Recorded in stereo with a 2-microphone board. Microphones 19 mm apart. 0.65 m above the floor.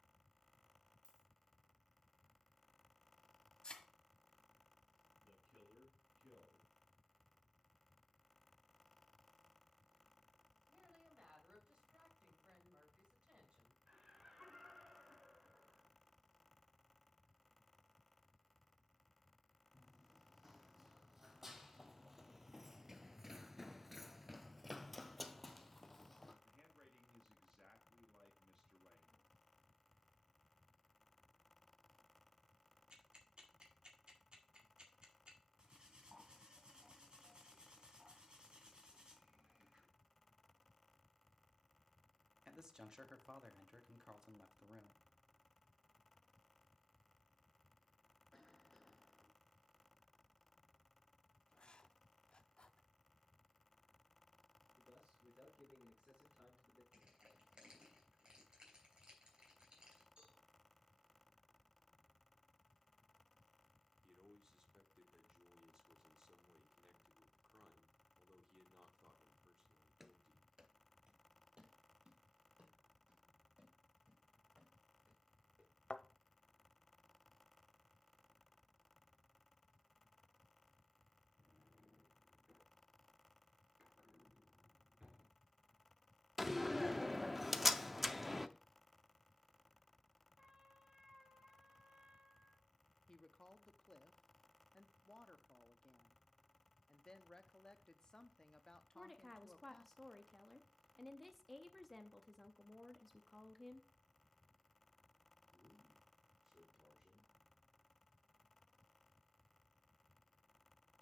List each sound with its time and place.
1.0 s a dropped coin: 55° right (ahead or behind), 3.5 m
3.6 s a thud: 45° left (ahead or behind), 1.5 m
5.2 s a man speaking: 60° right (ahead or behind), 4 m
10.7 s a woman speaking: 65° right (ahead or behind), 3 m
13.9 s laughter: 50° right (ahead or behind), 2.5 m
19.7 s running footsteps: 15° right (ahead or behind), 2 m; by 26.3 s 5° left (ahead or behind), 1.5 m
26.4 s a man speaking: 30° right (ahead or behind), 1.1 m
32.9 s ticking: 55° right (ahead or behind), 1.9 m
35.6 s cutlery clinking: 55° right (ahead or behind), 3 m
42.5 s a man speaking: 30° right (ahead or behind), 0.9 m
48.3 s a cough: 5° left (ahead or behind), 1.7 m
51.5 s writing: 60° left (ahead or behind), 0.6 m
54.8 s a man speaking: 70° right (ahead or behind), 4.5 m
56.9 s crushing: 50° right (ahead or behind), 3 m
60.2 s a cowbell: 55° right (ahead or behind), 5.5 m
64.0 s a man speaking: 30° right (ahead or behind), 1.1 m
70.0 s running footsteps: 10° right (ahead or behind), 0.7 m; by 75.7 s 80° right, 3.5 m
75.9 s a thud: 50° left (ahead or behind), 0.6 m
81.4 s a drawer: 65° right (ahead or behind), 3 m
86.4 s a door slam: 5° right (ahead or behind), 0.5 m
90.4 s a trumpet: 70° right (ahead or behind), 4.5 m
93.1 s a woman speaking: 35° left (ahead or behind), 0.7 m
99.0 s a woman speaking: centre (ahead or behind), 0.6 m
105.5 s a man speaking: 25° right (ahead or behind), 2 m